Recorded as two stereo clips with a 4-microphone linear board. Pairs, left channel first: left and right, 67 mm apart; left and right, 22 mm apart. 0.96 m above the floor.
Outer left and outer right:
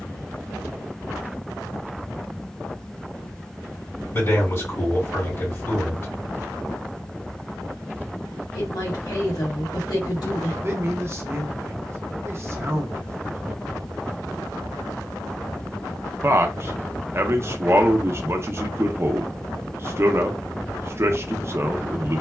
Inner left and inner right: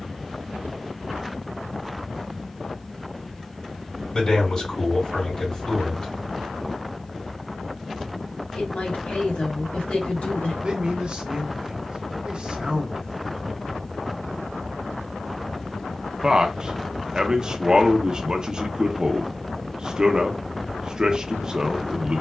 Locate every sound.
4.1 s a man speaking: 45° left (ahead or behind), 1.8 m
8.5 s a woman speaking: 75° left (ahead or behind), 1.3 m
10.6 s a man speaking: 40° right (ahead or behind), 0.8 m
16.2 s a man speaking: 40° right (ahead or behind), 0.5 m